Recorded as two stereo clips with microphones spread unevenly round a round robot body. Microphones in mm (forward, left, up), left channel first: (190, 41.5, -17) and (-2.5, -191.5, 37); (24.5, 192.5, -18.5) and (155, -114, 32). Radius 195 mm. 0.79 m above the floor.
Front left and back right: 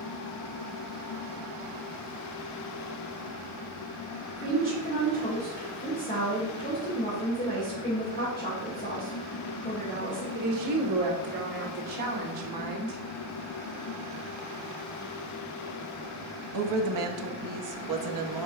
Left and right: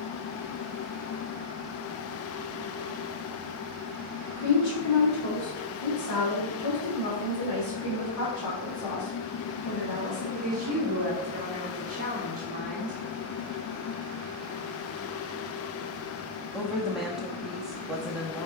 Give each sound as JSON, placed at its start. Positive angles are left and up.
{"t": 4.3, "sound": "a woman speaking", "azimuth_deg": 120, "distance_m": 2.5}
{"t": 10.3, "sound": "a woman speaking", "azimuth_deg": -140, "distance_m": 2.0}
{"t": 16.5, "sound": "a woman speaking", "azimuth_deg": -160, "distance_m": 0.8}